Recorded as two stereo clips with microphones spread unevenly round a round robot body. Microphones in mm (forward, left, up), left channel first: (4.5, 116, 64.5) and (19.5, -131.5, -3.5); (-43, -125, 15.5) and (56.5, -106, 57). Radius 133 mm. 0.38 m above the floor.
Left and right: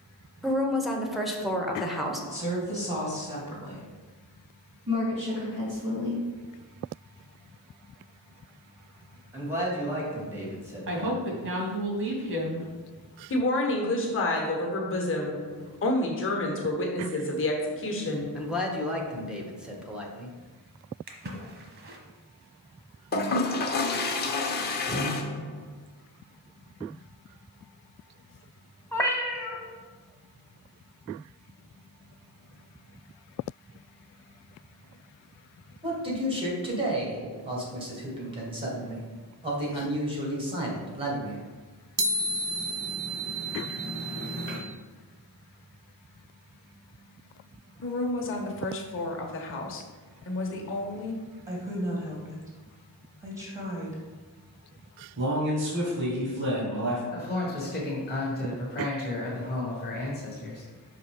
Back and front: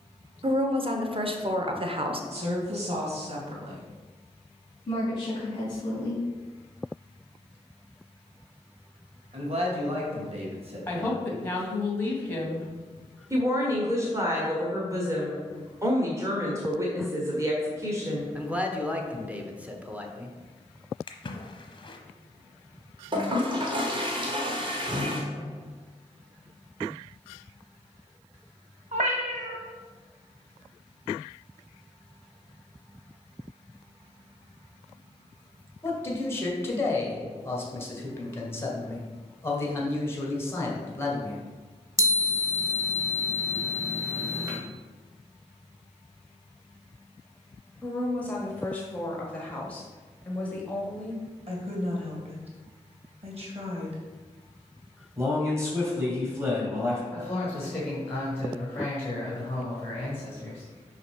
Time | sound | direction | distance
0.4 | a woman speaking | 20° right | 1.0 m
2.3 | a woman speaking | 15° right | 2 m
4.9 | a woman speaking | 140° right | 3 m
9.3 | a man speaking | 20° right | 2.5 m
10.9 | a woman speaking | 110° right | 2.5 m
13.3 | a woman speaking | 90° left | 1.5 m
18.4 | a man speaking | 110° right | 1.0 m
21.1 | a splash | 135° right | 1.1 m
23.1 | a toilet flushing | 55° left | 1.0 m
28.9 | a cat meowing | 10° left | 1.1 m
35.8 | a man speaking | 135° right | 2 m
42.0 | a chime | 55° right | 3 m
47.8 | a woman speaking | 135° left | 1.2 m
51.5 | a woman speaking | 20° right | 2 m
55.2 | a man speaking | 65° right | 2 m
57.1 | a man speaking | 150° left | 1.6 m